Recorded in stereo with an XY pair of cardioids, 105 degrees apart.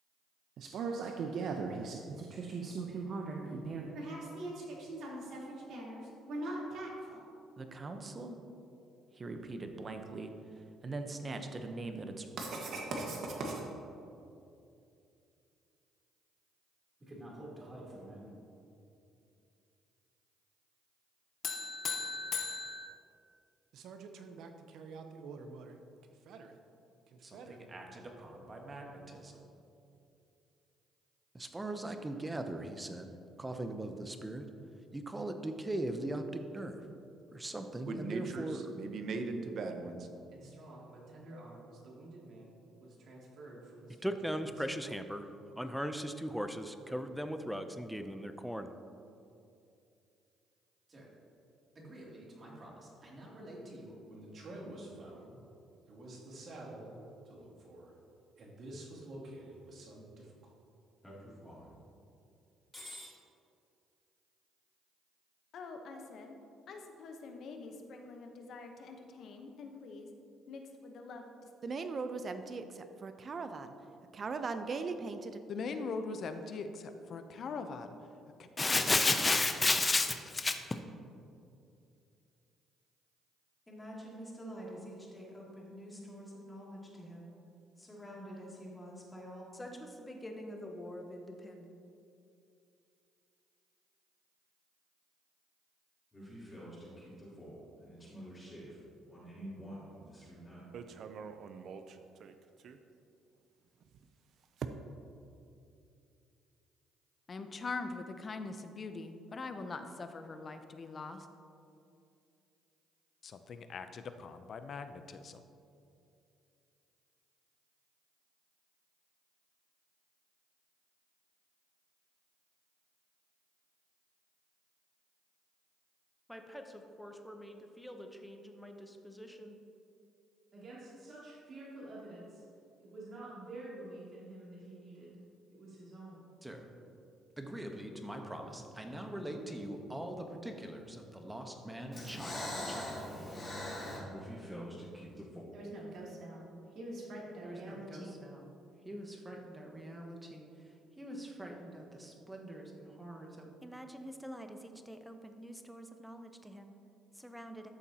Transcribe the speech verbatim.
As far as I can gather, he said that Tristram smote him harder than Beren. Perhaps the inscriptions on the suffrage banners were not tactful. The council? He repeated blankly, and then snatched at a name that had... We could not hope to hide from them. The sergeant turned back to carry out the order, muttering, Confederate? Confederate? Something acted upon by magnetism. As far as I can gather, he said, coughing above the spirit, you call it decay of the optic nerve, or something. Good natures therefore... may be made into bad ones. In strong but tender arms, the wounded man was transferred from his... He took down his precious hamper, unharnessed his two horses, covered them with rugs, and gave them their corn. Sir, agreeably to my promise, I now relate to you... When the trail was found, there was the saddle to look for, and this was located with some difficulty. Chapter five. Oh, I said, I suppose there may be a sprinkling of desire to entertain and please, mixed with the love of... The main road was empty except for a caravan. A caravan gaily painted... And... The main road was empty except for a caravan. A ca- Imagine his delight as each day opened new stores of knowledge to him, surrounded as he was by all... Such was the beginning of the War of Independence. Luffy fails to keep the foal and its mother safe on any one of the three nights. Sledgehammer on mulch, take two. I am charmed with the kindness of beauty, but I will not suffer her life to be lost. Something acted upon by magnetism. My pets, of course, were made to feel the change in my disposition. Against such fearful evidence, it was not their belief in him that he needed, it was his own. Sir, agreeably to my promise, I now relate to you all the particulars of the lost man child. If he fails to keep the foal. There was no ghost now. He was frightened at reality. There was no ghost now. He was frightened at reality. He was frightened at the splendors and horrors of... Imagine his delight as each day opened new stores of knowledge to him, surrounded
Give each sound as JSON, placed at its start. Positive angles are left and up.
{"t": 0.6, "sound": "a man speaking", "azimuth_deg": -65, "distance_m": 0.6}
{"t": 2.1, "sound": "a woman speaking", "azimuth_deg": -45, "distance_m": 0.8}
{"t": 3.9, "sound": "a woman speaking", "azimuth_deg": -65, "distance_m": 3.5}
{"t": 7.6, "sound": "a man speaking", "azimuth_deg": -30, "distance_m": 0.9}
{"t": 12.4, "sound": "writing", "azimuth_deg": -55, "distance_m": 1.5}
{"t": 17.0, "sound": "a man speaking", "azimuth_deg": -20, "distance_m": 3.0}
{"t": 21.4, "sound": "a buzzer", "azimuth_deg": 55, "distance_m": 1.0}
{"t": 23.7, "sound": "a man speaking", "azimuth_deg": -70, "distance_m": 0.9}
{"t": 27.2, "sound": "a man speaking", "azimuth_deg": -25, "distance_m": 1.3}
{"t": 31.4, "sound": "a man speaking", "azimuth_deg": -10, "distance_m": 0.8}
{"t": 37.9, "sound": "a man speaking", "azimuth_deg": -50, "distance_m": 0.9}
{"t": 40.3, "sound": "a man speaking", "azimuth_deg": -60, "distance_m": 2.5}
{"t": 43.9, "sound": "a man speaking", "azimuth_deg": 5, "distance_m": 0.5}
{"t": 50.9, "sound": "a man speaking", "azimuth_deg": -30, "distance_m": 2.5}
{"t": 54.1, "sound": "a man speaking", "azimuth_deg": -50, "distance_m": 2.5}
{"t": 61.0, "sound": "a man speaking", "azimuth_deg": 10, "distance_m": 2.5}
{"t": 62.7, "sound": "cutlery clinking", "azimuth_deg": 25, "distance_m": 3.5}
{"t": 65.5, "sound": "a woman speaking", "azimuth_deg": 65, "distance_m": 1.0}
{"t": 71.6, "sound": "a woman speaking", "azimuth_deg": -35, "distance_m": 0.6}
{"t": 75.5, "sound": "a woman speaking", "azimuth_deg": 55, "distance_m": 0.7}
{"t": 78.6, "sound": "crumpling", "azimuth_deg": 25, "distance_m": 0.5}
{"t": 83.7, "sound": "a woman speaking", "azimuth_deg": 15, "distance_m": 2.5}
{"t": 89.5, "sound": "a woman speaking", "azimuth_deg": 20, "distance_m": 1.2}
{"t": 96.1, "sound": "a man speaking", "azimuth_deg": 20, "distance_m": 3.5}
{"t": 100.7, "sound": "hammering", "azimuth_deg": -55, "distance_m": 0.5}
{"t": 107.3, "sound": "a woman speaking", "azimuth_deg": 35, "distance_m": 0.7}
{"t": 113.2, "sound": "a man speaking", "azimuth_deg": 50, "distance_m": 0.5}
{"t": 126.3, "sound": "a woman speaking", "azimuth_deg": 5, "distance_m": 0.9}
{"t": 130.5, "sound": "a woman speaking", "azimuth_deg": -40, "distance_m": 2.5}
{"t": 136.4, "sound": "a man speaking", "azimuth_deg": -5, "distance_m": 1.1}
{"t": 141.9, "sound": "breathing", "azimuth_deg": 30, "distance_m": 3.0}
{"t": 144.1, "sound": "a man speaking", "azimuth_deg": 0, "distance_m": 1.1}
{"t": 145.5, "sound": "a woman speaking", "azimuth_deg": -55, "distance_m": 3.0}
{"t": 147.4, "sound": "a woman speaking", "azimuth_deg": -10, "distance_m": 1.4}
{"t": 153.6, "sound": "a woman speaking", "azimuth_deg": 0, "distance_m": 0.7}